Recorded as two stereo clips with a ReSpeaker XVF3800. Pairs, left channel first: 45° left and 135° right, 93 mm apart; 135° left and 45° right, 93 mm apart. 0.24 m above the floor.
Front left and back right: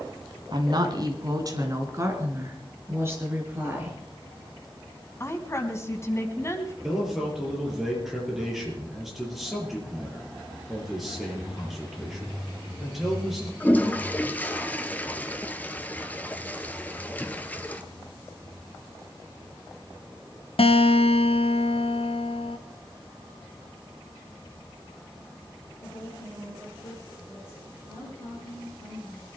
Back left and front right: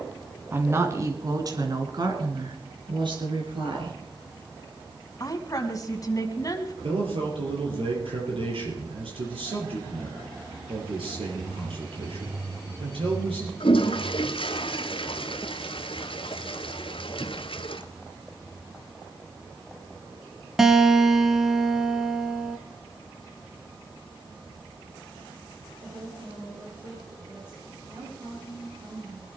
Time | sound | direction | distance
0.5 | a woman speaking | 105° right | 2.0 m
5.2 | a woman speaking | 100° left | 2 m
6.8 | a man speaking | 45° right | 6 m
13.6 | a toilet flushing | 120° left | 1.0 m
20.6 | a guitar | 40° left | 1.0 m
25.8 | a woman speaking | 20° right | 8 m